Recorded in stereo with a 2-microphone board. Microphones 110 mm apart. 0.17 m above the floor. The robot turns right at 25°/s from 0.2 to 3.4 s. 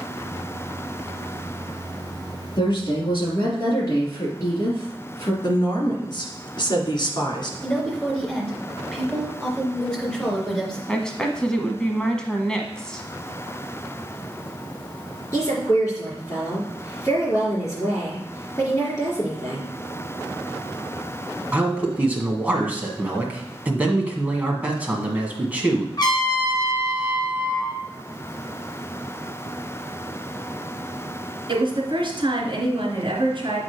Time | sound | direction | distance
2.6 | a woman speaking | 60° left (ahead or behind) | 4 m
5.4 | a woman speaking | 50° left (ahead or behind) | 1.9 m
7.6 | a woman speaking | 10° left (ahead or behind) | 2.5 m
10.9 | a woman speaking | 5° left (ahead or behind) | 1.0 m
15.3 | a woman speaking | 30° left (ahead or behind) | 3.5 m
21.5 | a man speaking | 15° right (ahead or behind) | 1.4 m
26.0 | a trumpet | 45° left (ahead or behind) | 2 m
31.5 | a woman speaking | 50° right (ahead or behind) | 2 m